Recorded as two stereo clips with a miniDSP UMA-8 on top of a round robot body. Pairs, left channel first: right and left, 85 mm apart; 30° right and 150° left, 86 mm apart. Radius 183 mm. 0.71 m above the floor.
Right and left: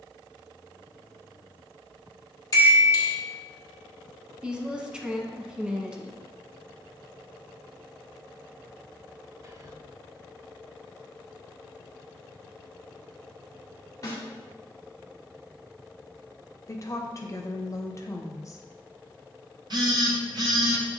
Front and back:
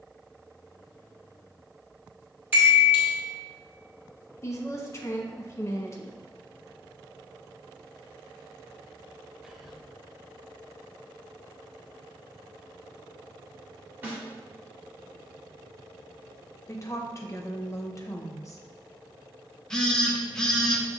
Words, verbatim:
Useless tramp of humanity. They talk together in low tones.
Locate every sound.
2.5 s a chime: 140° right, 0.7 m
4.4 s a woman speaking: 15° left, 1.1 m
9.4 s whispering: 65° left, 0.9 m
14.0 s a snare drum: 140° right, 0.7 m
16.7 s a woman speaking: 60° right, 0.8 m
19.7 s a phone buzzing: 55° left, 0.8 m